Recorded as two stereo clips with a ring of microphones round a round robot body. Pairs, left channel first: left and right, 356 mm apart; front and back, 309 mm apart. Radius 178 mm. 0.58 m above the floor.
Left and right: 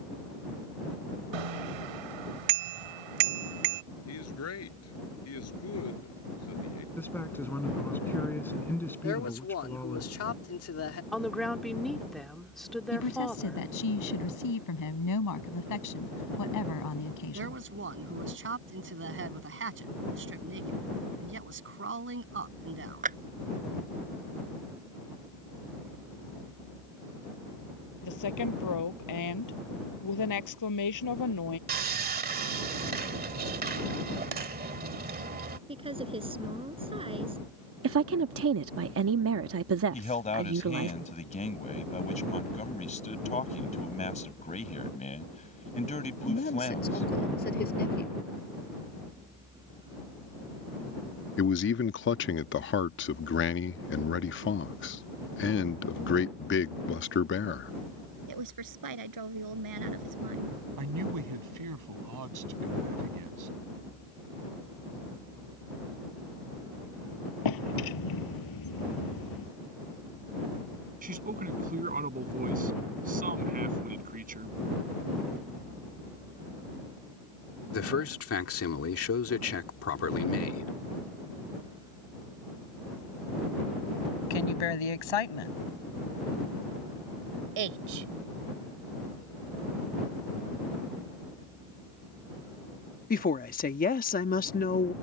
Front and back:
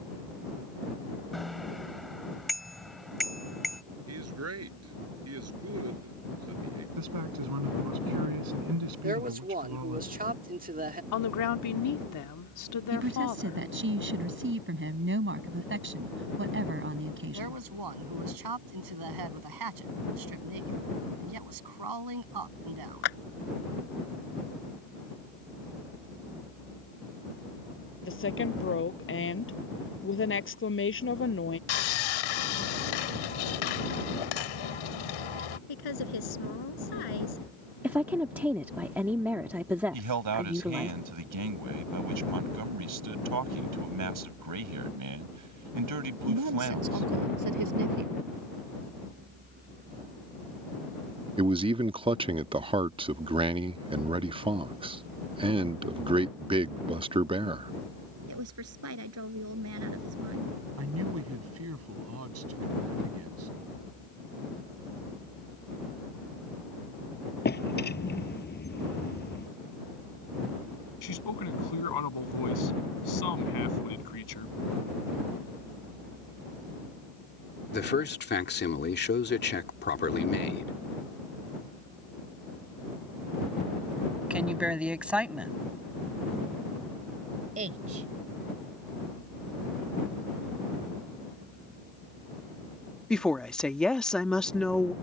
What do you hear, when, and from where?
1.3 s a bicycle bell: 90° right
4.1 s a man speaking: 140° left
7.0 s a man speaking: 175° left
9.0 s a man speaking: 125° left
11.1 s a woman speaking: straight ahead
12.9 s a woman speaking: 130° left
17.3 s a man speaking: 150° right
23.0 s a clap: 20° right
28.0 s a woman speaking: 50° left
31.7 s sawing: 25° right
35.7 s a woman speaking: 15° right
37.8 s a woman speaking: 100° right
39.9 s a man speaking: 160° left
46.3 s a woman speaking: 155° left
51.4 s a man speaking: 120° left
58.3 s a woman speaking: 125° right
60.8 s a man speaking: 130° right
67.5 s a drawer: 60° left
71.0 s a man speaking: 20° right
77.7 s a man speaking: 50° left
84.3 s a woman speaking: 95° left
87.6 s a woman speaking: 110° right
93.1 s a woman speaking: 85° left